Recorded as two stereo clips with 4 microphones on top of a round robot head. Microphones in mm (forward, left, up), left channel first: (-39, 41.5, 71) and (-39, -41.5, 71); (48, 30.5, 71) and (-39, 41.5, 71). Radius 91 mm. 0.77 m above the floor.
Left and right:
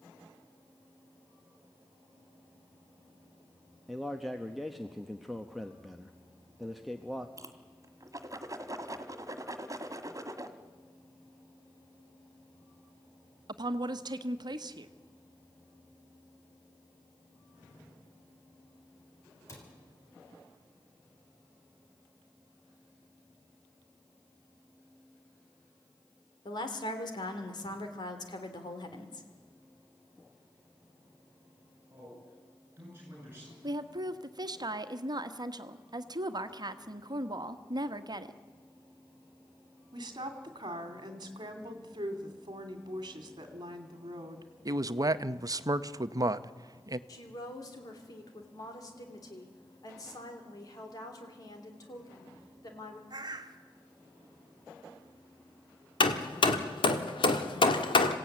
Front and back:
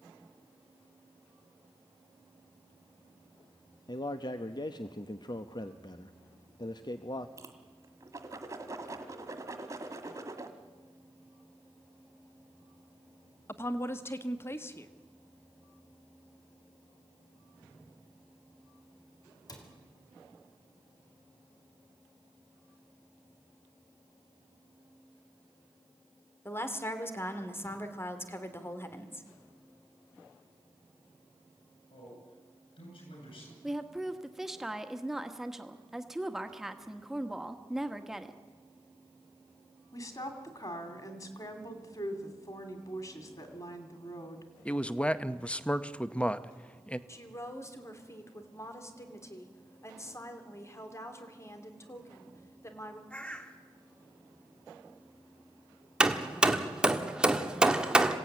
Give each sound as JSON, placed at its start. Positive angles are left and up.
{"t": 3.9, "sound": "a man speaking", "azimuth_deg": 0, "distance_m": 0.9}
{"t": 7.4, "sound": "a whoosh", "azimuth_deg": -135, "distance_m": 1.7}
{"t": 13.5, "sound": "a woman speaking", "azimuth_deg": -65, "distance_m": 1.1}
{"t": 19.5, "sound": "a cupboard door", "azimuth_deg": 30, "distance_m": 4.0}
{"t": 26.4, "sound": "a woman speaking", "azimuth_deg": 55, "distance_m": 2.0}
{"t": 31.9, "sound": "a man speaking", "azimuth_deg": -25, "distance_m": 10.0}
{"t": 33.6, "sound": "a woman speaking", "azimuth_deg": -100, "distance_m": 1.3}
{"t": 39.9, "sound": "a woman speaking", "azimuth_deg": -55, "distance_m": 2.5}
{"t": 44.6, "sound": "a man speaking", "azimuth_deg": -80, "distance_m": 0.8}
{"t": 47.1, "sound": "a woman speaking", "azimuth_deg": 45, "distance_m": 3.0}
{"t": 53.1, "sound": "a bird", "azimuth_deg": -80, "distance_m": 1.5}
{"t": 56.0, "sound": "hammering", "azimuth_deg": 95, "distance_m": 1.6}